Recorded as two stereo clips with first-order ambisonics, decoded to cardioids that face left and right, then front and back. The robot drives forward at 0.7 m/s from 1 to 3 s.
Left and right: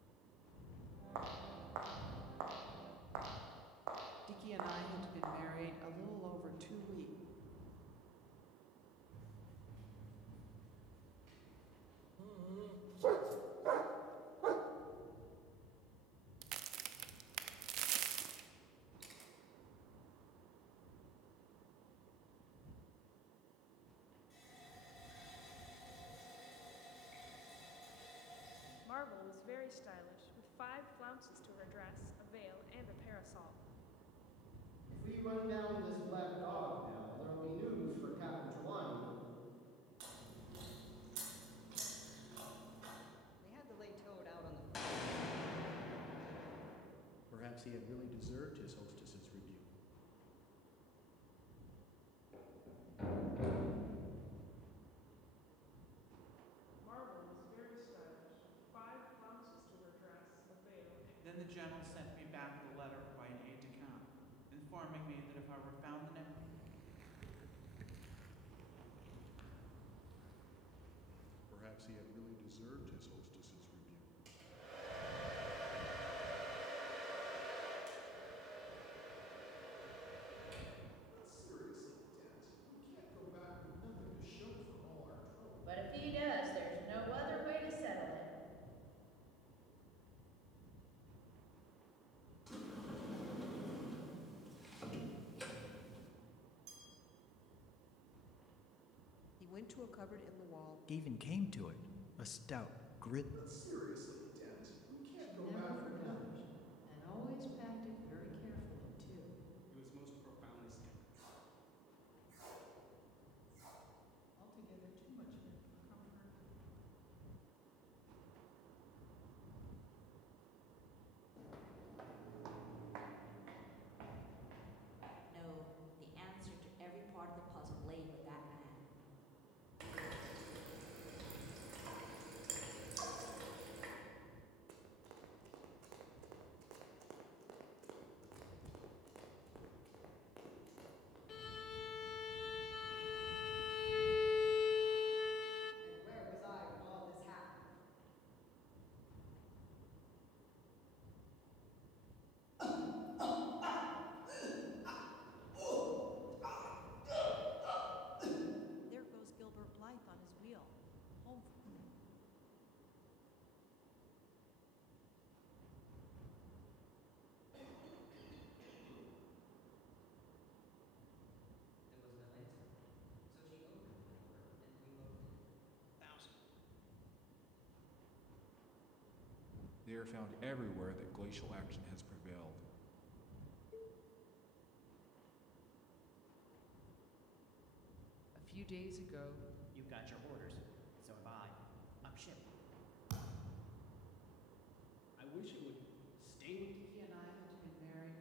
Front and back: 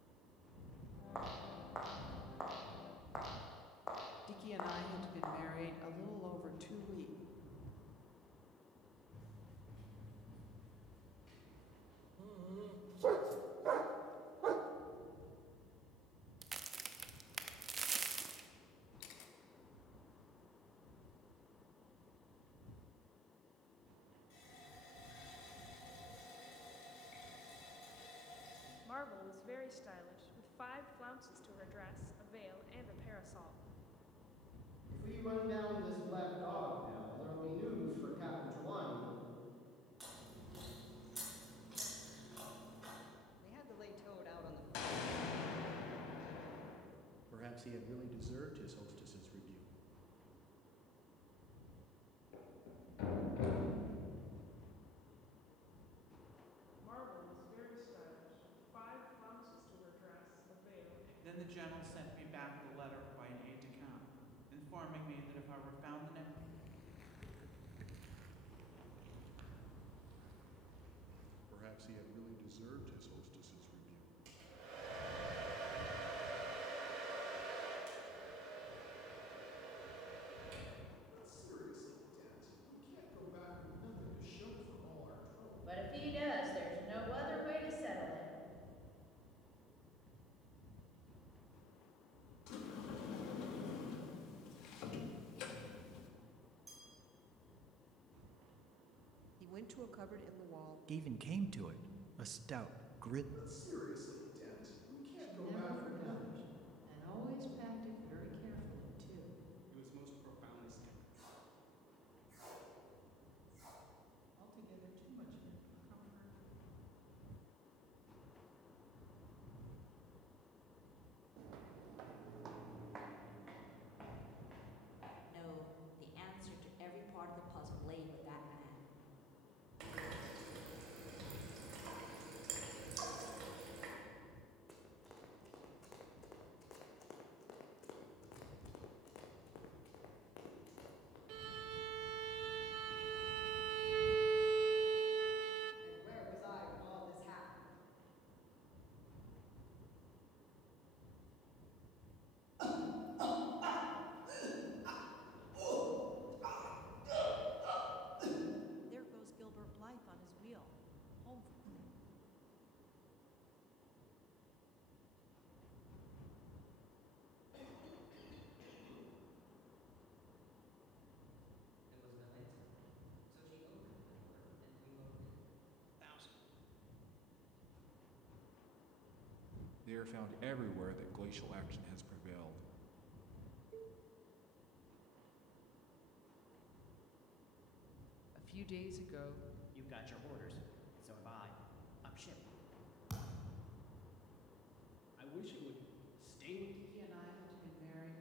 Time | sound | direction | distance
1.1 | footsteps | 90° right | 3 m
4.3 | a woman speaking | 55° right | 1.2 m
9.1 | running footsteps | 65° right | 6.5 m
12.2 | a dog barking | 130° right | 0.7 m
16.4 | a crack | 115° right | 0.7 m
19.0 | a camera shutter | 10° right | 1.3 m
24.3 | a running tap | 5° left | 5.5 m
28.9 | a woman speaking | 80° left | 0.8 m
34.9 | a man speaking | 95° right | 4.5 m
40.0 | chewing | 95° right | 5.5 m
43.4 | a man speaking | 25° left | 1.1 m
44.7 | an explosion | 25° left | 2 m
47.3 | a man speaking | 120° left | 0.9 m
52.3 | a thud | straight ahead | 4 m
56.8 | a woman speaking | 50° left | 1.6 m
61.2 | a woman speaking | 135° right | 1.9 m
66.4 | footsteps | 40° right | 1.1 m
71.5 | a man speaking | 175° left | 1.2 m
74.2 | a hair dryer | 150° right | 3.5 m
81.1 | a woman speaking | 30° left | 3 m
85.7 | a woman speaking | 95° right | 3 m
92.5 | a sliding door | 5° right | 1.5 m
96.7 | a bell | 100° right | 4 m
99.4 | a woman speaking | 145° left | 0.8 m
100.9 | a man speaking | 140° left | 0.5 m
103.3 | a woman speaking | 100° right | 3.5 m
105.2 | a woman speaking | 150° left | 2.5 m
109.7 | a man speaking | 165° right | 2.5 m
111.1 | tape being pulled | 105° right | 5.5 m
114.4 | a woman speaking | 145° left | 3 m
121.4 | footsteps | 160° left | 1.5 m
125.3 | a woman speaking | 20° right | 2 m
129.8 | a running tap | 135° right | 2.5 m
134.7 | running footsteps | 95° right | 2.5 m
141.3 | a violin | 150° left | 0.6 m
145.8 | a woman speaking | 25° left | 2.5 m
152.6 | a shout | 165° right | 4 m
158.9 | a woman speaking | 95° left | 0.7 m
161.6 | a whoosh | straight behind | 5 m
167.5 | a cough | 30° right | 5 m
171.9 | a man speaking | straight behind | 5 m
176.0 | a man speaking | 135° left | 1.7 m
179.9 | a man speaking | 170° right | 0.7 m
183.7 | a cowbell | 140° left | 0.6 m
188.3 | a woman speaking | 10° left | 0.7 m
189.7 | a man speaking | 65° right | 1.4 m
193.1 | a thud | 90° right | 2 m
195.2 | a man speaking | 60° left | 1.0 m
196.7 | a woman speaking | 110° right | 1.6 m